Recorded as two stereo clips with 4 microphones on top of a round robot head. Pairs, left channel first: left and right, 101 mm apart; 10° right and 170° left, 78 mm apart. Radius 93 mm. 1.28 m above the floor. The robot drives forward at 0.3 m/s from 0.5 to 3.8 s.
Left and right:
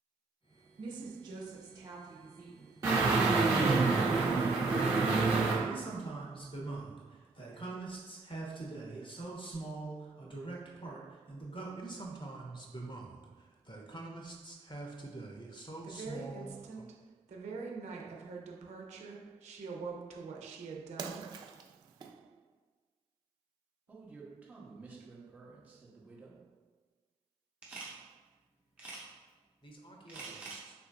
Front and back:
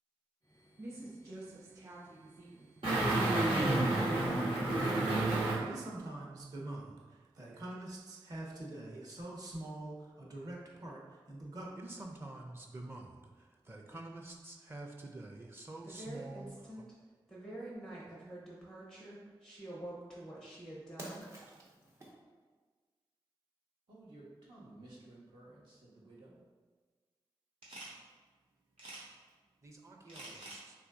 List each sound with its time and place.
0.8 s a woman speaking: 130° right, 0.9 m; by 2.7 s 150° right, 1.3 m
2.8 s a drill: 145° right, 1.1 m; by 5.5 s 155° right, 1.3 m
5.6 s a man speaking: 130° left, 1.0 m
11.8 s a man speaking: 115° left, 0.5 m
15.8 s a woman speaking: 95° right, 0.8 m
21.0 s a splash: 135° right, 0.7 m
23.9 s a man speaking: 165° right, 1.3 m
27.6 s a camera shutter: 165° right, 0.6 m
29.6 s a man speaking: 120° left, 0.7 m